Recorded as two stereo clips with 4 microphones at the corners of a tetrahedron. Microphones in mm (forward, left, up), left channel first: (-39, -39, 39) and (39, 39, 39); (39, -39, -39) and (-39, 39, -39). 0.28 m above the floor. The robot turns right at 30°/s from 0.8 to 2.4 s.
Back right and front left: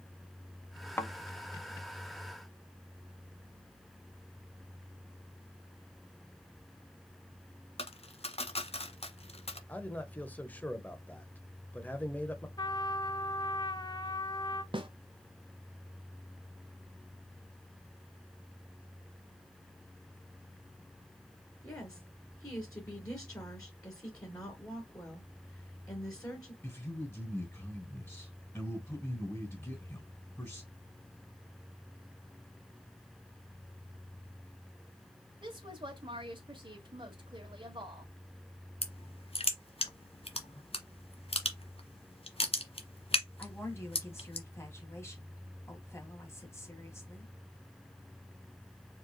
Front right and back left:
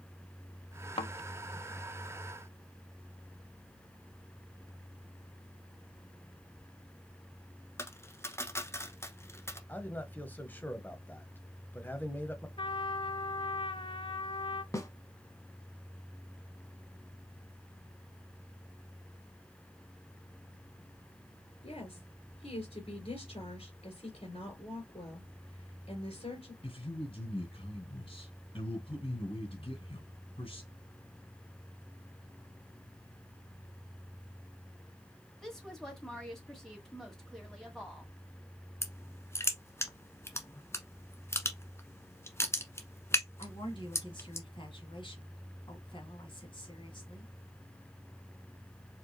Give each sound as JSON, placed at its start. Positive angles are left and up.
{"t": 1.0, "sound": "a thud", "azimuth_deg": -65, "distance_m": 0.7}
{"t": 7.8, "sound": "a dropped coin", "azimuth_deg": -110, "distance_m": 0.8}
{"t": 9.7, "sound": "a man speaking", "azimuth_deg": -85, "distance_m": 0.9}
{"t": 12.6, "sound": "a trumpet", "azimuth_deg": -85, "distance_m": 0.5}
{"t": 14.7, "sound": "a snare drum", "azimuth_deg": 15, "distance_m": 1.1}
{"t": 21.6, "sound": "a woman speaking", "azimuth_deg": -75, "distance_m": 2.5}
{"t": 26.6, "sound": "a man speaking", "azimuth_deg": -70, "distance_m": 3.0}
{"t": 35.4, "sound": "a woman speaking", "azimuth_deg": 40, "distance_m": 2.0}
{"t": 38.8, "sound": "crushing", "azimuth_deg": -110, "distance_m": 1.0}
{"t": 43.4, "sound": "a woman speaking", "azimuth_deg": -75, "distance_m": 2.0}